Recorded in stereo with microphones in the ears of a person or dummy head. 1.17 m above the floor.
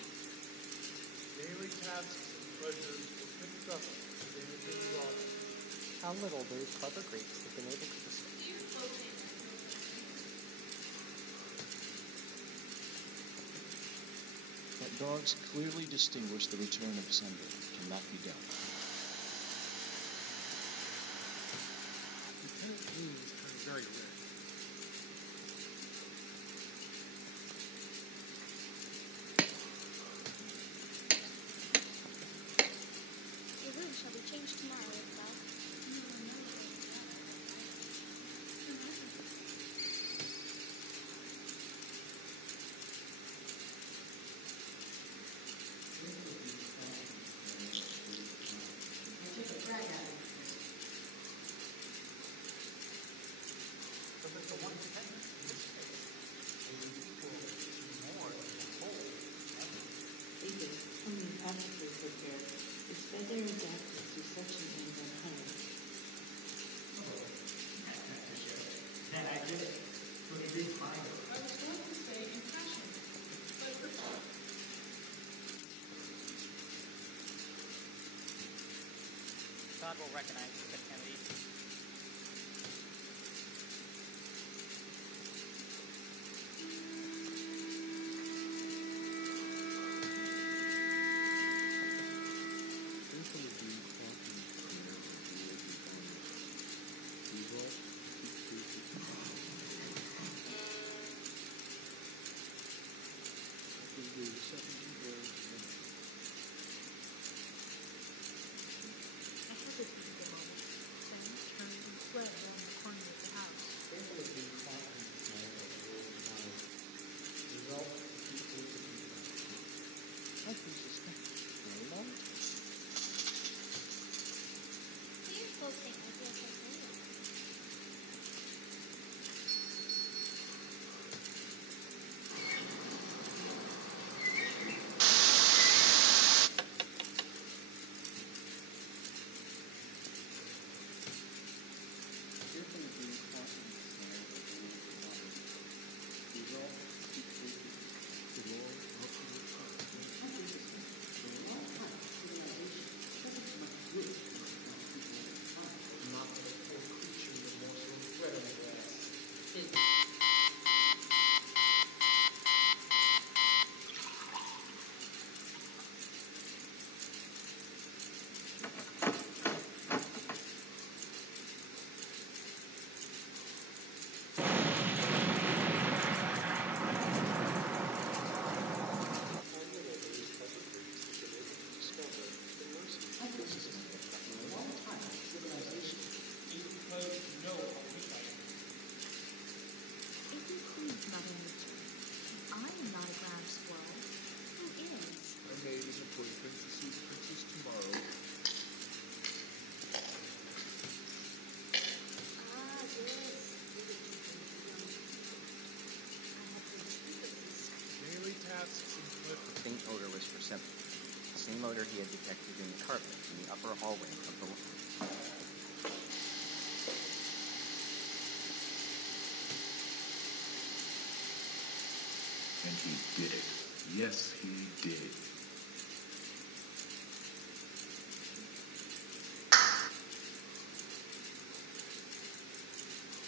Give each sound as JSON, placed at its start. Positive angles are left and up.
{"t": 1.3, "sound": "a man speaking", "side_deg": 5, "distance_m": 4.0}
{"t": 4.6, "sound": "a violin", "side_deg": 55, "distance_m": 3.0}
{"t": 6.0, "sound": "a man speaking", "side_deg": -20, "distance_m": 1.1}
{"t": 8.4, "sound": "a woman speaking", "side_deg": 85, "distance_m": 7.5}
{"t": 14.8, "sound": "a man speaking", "side_deg": -20, "distance_m": 0.9}
{"t": 18.5, "sound": "boiling", "side_deg": -5, "distance_m": 5.0}
{"t": 22.4, "sound": "a man speaking", "side_deg": 70, "distance_m": 0.7}
{"t": 29.4, "sound": "chopping", "side_deg": -15, "distance_m": 0.7}
{"t": 33.6, "sound": "a woman speaking", "side_deg": 25, "distance_m": 0.6}
{"t": 35.9, "sound": "a woman speaking", "side_deg": 75, "distance_m": 3.0}
{"t": 39.8, "sound": "a ringtone", "side_deg": 25, "distance_m": 1.8}
{"t": 46.0, "sound": "a man speaking", "side_deg": 80, "distance_m": 6.0}
{"t": 47.7, "sound": "a crack", "side_deg": 80, "distance_m": 10.0}
{"t": 49.2, "sound": "a man speaking", "side_deg": 65, "distance_m": 9.5}
{"t": 54.2, "sound": "a man speaking", "side_deg": -50, "distance_m": 5.5}
{"t": 60.4, "sound": "a woman speaking", "side_deg": 30, "distance_m": 3.5}
{"t": 67.0, "sound": "a man speaking", "side_deg": 80, "distance_m": 9.5}
{"t": 71.3, "sound": "a woman speaking", "side_deg": 65, "distance_m": 6.0}
{"t": 74.0, "sound": "a gunshot", "side_deg": -30, "distance_m": 1.3}
{"t": 79.8, "sound": "a man speaking", "side_deg": 0, "distance_m": 1.2}
{"t": 86.6, "sound": "a flute", "side_deg": 70, "distance_m": 2.5}
{"t": 93.1, "sound": "a man speaking", "side_deg": 60, "distance_m": 0.7}
{"t": 98.9, "sound": "writing", "side_deg": 55, "distance_m": 5.0}
{"t": 100.5, "sound": "a violin", "side_deg": 30, "distance_m": 3.5}
{"t": 103.8, "sound": "a man speaking", "side_deg": -15, "distance_m": 2.5}
{"t": 109.5, "sound": "a woman speaking", "side_deg": 90, "distance_m": 1.2}
{"t": 113.9, "sound": "a man speaking", "side_deg": 40, "distance_m": 5.5}
{"t": 120.5, "sound": "a man speaking", "side_deg": 50, "distance_m": 0.9}
{"t": 122.4, "sound": "keys jangling", "side_deg": -45, "distance_m": 4.5}
{"t": 125.3, "sound": "a woman speaking", "side_deg": 40, "distance_m": 1.9}
{"t": 129.3, "sound": "a doorbell", "side_deg": -15, "distance_m": 3.5}
{"t": 132.3, "sound": "a bird", "side_deg": 85, "distance_m": 4.0}
{"t": 135.0, "sound": "a hiss", "side_deg": -75, "distance_m": 0.7}
{"t": 136.6, "sound": "tapping", "side_deg": -30, "distance_m": 0.6}
{"t": 142.5, "sound": "a man speaking", "side_deg": 55, "distance_m": 2.5}
{"t": 148.3, "sound": "a man speaking", "side_deg": 70, "distance_m": 0.6}
{"t": 150.2, "sound": "a man speaking", "side_deg": 85, "distance_m": 3.0}
{"t": 155.9, "sound": "a woman speaking", "side_deg": 80, "distance_m": 5.0}
{"t": 159.8, "sound": "an alarm clock", "side_deg": 50, "distance_m": 0.5}
{"t": 163.8, "sound": "a splash", "side_deg": 10, "distance_m": 5.5}
{"t": 168.6, "sound": "a rattle", "side_deg": 10, "distance_m": 0.8}
{"t": 174.4, "sound": "an explosion", "side_deg": -15, "distance_m": 1.0}
{"t": 179.5, "sound": "a man speaking", "side_deg": -25, "distance_m": 3.0}
{"t": 183.2, "sound": "a man speaking", "side_deg": 25, "distance_m": 10.0}
{"t": 186.5, "sound": "a man speaking", "side_deg": 45, "distance_m": 5.5}
{"t": 190.3, "sound": "a woman speaking", "side_deg": 85, "distance_m": 1.9}
{"t": 195.5, "sound": "a man speaking", "side_deg": 50, "distance_m": 0.9}
{"t": 197.9, "sound": "footsteps", "side_deg": 75, "distance_m": 4.0}
{"t": 202.4, "sound": "a woman speaking", "side_deg": -65, "distance_m": 3.5}
{"t": 207.9, "sound": "a man speaking", "side_deg": -45, "distance_m": 0.9}
{"t": 209.5, "sound": "a man speaking", "side_deg": -25, "distance_m": 0.6}
{"t": 214.7, "sound": "footsteps", "side_deg": -5, "distance_m": 5.5}
{"t": 216.1, "sound": "a hiss", "side_deg": 20, "distance_m": 7.5}
{"t": 222.6, "sound": "a man speaking", "side_deg": 80, "distance_m": 1.7}
{"t": 229.5, "sound": "a clap", "side_deg": -65, "distance_m": 1.3}